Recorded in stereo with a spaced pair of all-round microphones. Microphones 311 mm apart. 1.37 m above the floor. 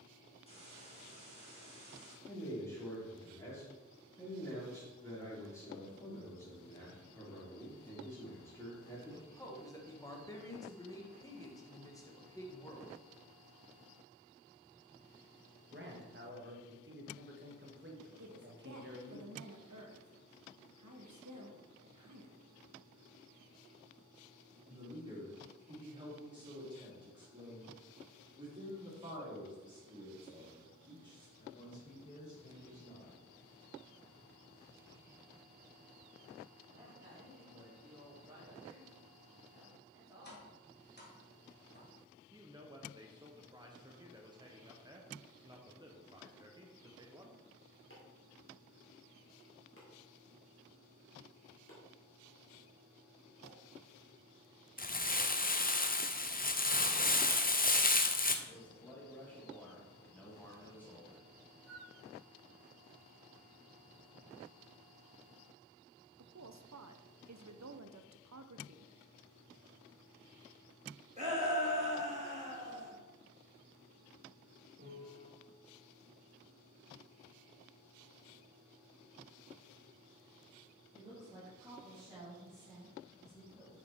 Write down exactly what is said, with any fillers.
I made a short address and announced that I would sell photos of Matt Aroni and his master at the pose that the barbarians have remained pagans in the midst of a big world. Brand, however, defeated members in complete peace and came during the men of Earth. Higher still, higher. The leader, he helped Solitaire explain, within the files the spirits are, each at once he is and is not. You know whether they sold the prize turkey that was hanging up there? Not the little prize turkey, the big one. Is redolent of topography. Ah! It looks like a cockle shell instead, as he put.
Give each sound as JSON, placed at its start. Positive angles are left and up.
{"t": 0.5, "sound": "a hiss", "side_deg": 20, "distance_m": 3.0}
{"t": 2.2, "sound": "a man speaking", "side_deg": 10, "distance_m": 3.0}
{"t": 9.2, "sound": "a man speaking", "side_deg": 10, "distance_m": 1.2}
{"t": 15.7, "sound": "a man speaking", "side_deg": -40, "distance_m": 1.3}
{"t": 18.2, "sound": "a woman speaking", "side_deg": -70, "distance_m": 1.2}
{"t": 24.7, "sound": "a man speaking", "side_deg": -15, "distance_m": 3.5}
{"t": 31.4, "sound": "a man speaking", "side_deg": 25, "distance_m": 3.0}
{"t": 36.7, "sound": "a man speaking", "side_deg": -10, "distance_m": 3.0}
{"t": 40.2, "sound": "tapping", "side_deg": 35, "distance_m": 1.5}
{"t": 42.3, "sound": "a man speaking", "side_deg": -15, "distance_m": 0.6}
{"t": 47.9, "sound": "chopping", "side_deg": 45, "distance_m": 2.0}
{"t": 54.8, "sound": "crumpling", "side_deg": 30, "distance_m": 0.5}
{"t": 58.5, "sound": "a man speaking", "side_deg": 5, "distance_m": 1.4}
{"t": 61.7, "sound": "a flute", "side_deg": 40, "distance_m": 2.5}
{"t": 66.2, "sound": "a woman speaking", "side_deg": -65, "distance_m": 0.5}
{"t": 71.2, "sound": "a shout", "side_deg": -25, "distance_m": 1.9}
{"t": 74.8, "sound": "a piano", "side_deg": -40, "distance_m": 2.5}
{"t": 80.9, "sound": "a woman speaking", "side_deg": -15, "distance_m": 2.5}